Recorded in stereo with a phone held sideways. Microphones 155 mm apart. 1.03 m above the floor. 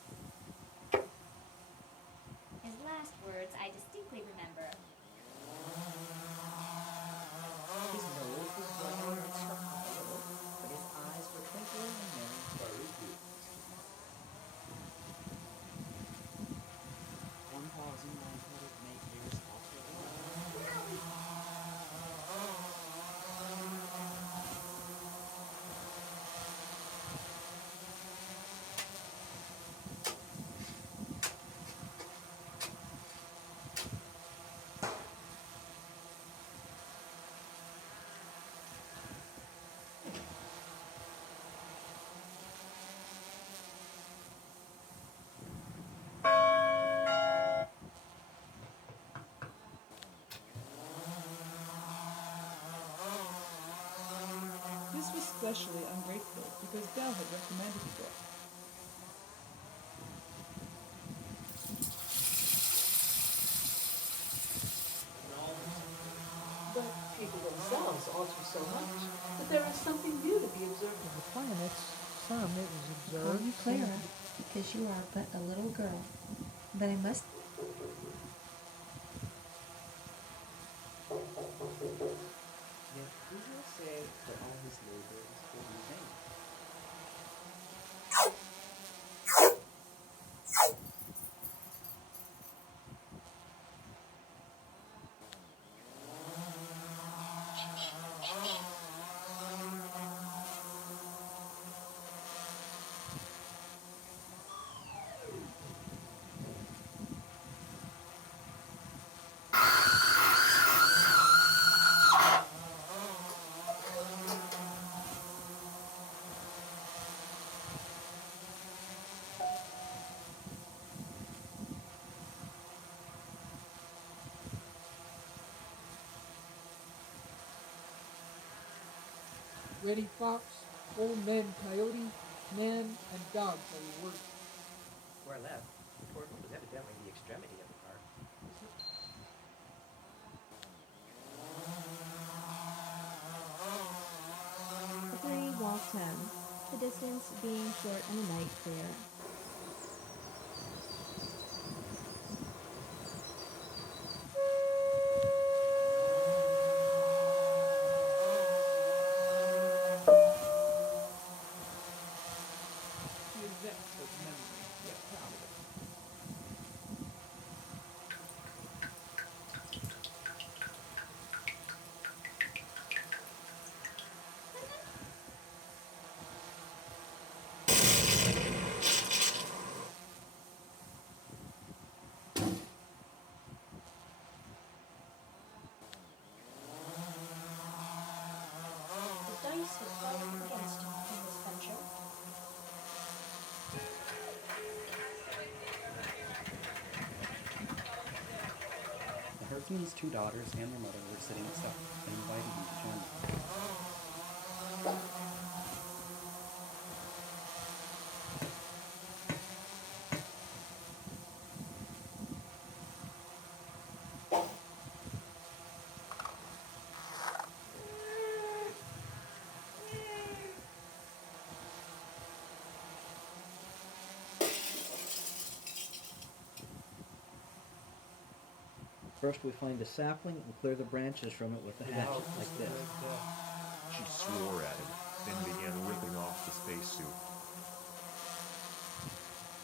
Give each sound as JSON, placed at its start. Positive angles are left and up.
{"t": 0.9, "sound": "a thud", "side_deg": -50, "distance_m": 1.3}
{"t": 2.6, "sound": "a woman speaking", "side_deg": -45, "distance_m": 1.9}
{"t": 7.9, "sound": "a man speaking", "side_deg": 0, "distance_m": 2.5}
{"t": 12.6, "sound": "a man speaking", "side_deg": 50, "distance_m": 3.5}
{"t": 17.5, "sound": "a woman speaking", "side_deg": 45, "distance_m": 1.4}
{"t": 20.5, "sound": "a child speaking", "side_deg": 55, "distance_m": 3.0}
{"t": 28.8, "sound": "breathing", "side_deg": -25, "distance_m": 2.5}
{"t": 34.8, "sound": "a gunshot", "side_deg": -20, "distance_m": 1.1}
{"t": 40.0, "sound": "a whoosh", "side_deg": -55, "distance_m": 0.8}
{"t": 45.5, "sound": "a bell", "side_deg": 15, "distance_m": 0.7}
{"t": 48.6, "sound": "knocking", "side_deg": 25, "distance_m": 4.0}
{"t": 50.0, "sound": "tearing paper", "side_deg": 0, "distance_m": 1.5}
{"t": 54.9, "sound": "a woman speaking", "side_deg": -45, "distance_m": 1.0}
{"t": 61.5, "sound": "a running tap", "side_deg": -30, "distance_m": 1.9}
{"t": 65.1, "sound": "a man speaking", "side_deg": 80, "distance_m": 4.0}
{"t": 66.7, "sound": "a woman speaking", "side_deg": 25, "distance_m": 3.5}
{"t": 71.0, "sound": "a man speaking", "side_deg": -25, "distance_m": 0.5}
{"t": 73.1, "sound": "a woman speaking", "side_deg": -70, "distance_m": 1.3}
{"t": 77.3, "sound": "knocking", "side_deg": 40, "distance_m": 3.5}
{"t": 82.9, "sound": "a woman speaking", "side_deg": 70, "distance_m": 2.0}
{"t": 88.1, "sound": "tape being pulled", "side_deg": 15, "distance_m": 0.6}
{"t": 90.8, "sound": "keys jangling", "side_deg": 40, "distance_m": 2.5}
{"t": 97.5, "sound": "a squeak", "side_deg": 35, "distance_m": 0.9}
{"t": 104.5, "sound": "crushing", "side_deg": 85, "distance_m": 3.0}
{"t": 109.5, "sound": "a scream", "side_deg": 25, "distance_m": 3.5}
{"t": 113.3, "sound": "a chime", "side_deg": 20, "distance_m": 1.4}
{"t": 119.4, "sound": "a piano", "side_deg": 70, "distance_m": 1.5}
{"t": 129.8, "sound": "a woman speaking", "side_deg": -35, "distance_m": 0.9}
{"t": 135.2, "sound": "a man speaking", "side_deg": 5, "distance_m": 1.7}
{"t": 138.8, "sound": "a bell", "side_deg": -35, "distance_m": 3.0}
{"t": 145.1, "sound": "a woman speaking", "side_deg": 50, "distance_m": 0.7}
{"t": 149.2, "sound": "a bird", "side_deg": -15, "distance_m": 1.3}
{"t": 154.3, "sound": "a flute", "side_deg": -30, "distance_m": 1.1}
{"t": 160.1, "sound": "a piano", "side_deg": 15, "distance_m": 0.5}
{"t": 163.3, "sound": "a woman speaking", "side_deg": -5, "distance_m": 1.0}
{"t": 168.1, "sound": "dripping", "side_deg": 50, "distance_m": 1.7}
{"t": 174.5, "sound": "a giggle", "side_deg": 35, "distance_m": 4.5}
{"t": 177.7, "sound": "a gunshot", "side_deg": -50, "distance_m": 1.0}
{"t": 182.3, "sound": "a door slam", "side_deg": -25, "distance_m": 1.3}
{"t": 189.3, "sound": "a woman speaking", "side_deg": -35, "distance_m": 2.5}
{"t": 193.7, "sound": "a clap", "side_deg": 40, "distance_m": 4.0}
{"t": 199.4, "sound": "a man speaking", "side_deg": -60, "distance_m": 0.8}
{"t": 203.2, "sound": "a door slam", "side_deg": 65, "distance_m": 0.9}
{"t": 204.8, "sound": "a whoosh", "side_deg": 30, "distance_m": 0.8}
{"t": 208.4, "sound": "hammering", "side_deg": 20, "distance_m": 2.0}
{"t": 214.3, "sound": "a whoosh", "side_deg": 50, "distance_m": 1.0}
{"t": 216.1, "sound": "a zipper", "side_deg": 25, "distance_m": 0.7}
{"t": 217.6, "sound": "a cat meowing", "side_deg": 85, "distance_m": 2.5}
{"t": 224.4, "sound": "breaking glass", "side_deg": 55, "distance_m": 1.2}
{"t": 229.2, "sound": "a man speaking", "side_deg": 65, "distance_m": 0.9}
{"t": 231.8, "sound": "a man speaking", "side_deg": -40, "distance_m": 1.2}
{"t": 233.9, "sound": "a man speaking", "side_deg": 10, "distance_m": 0.9}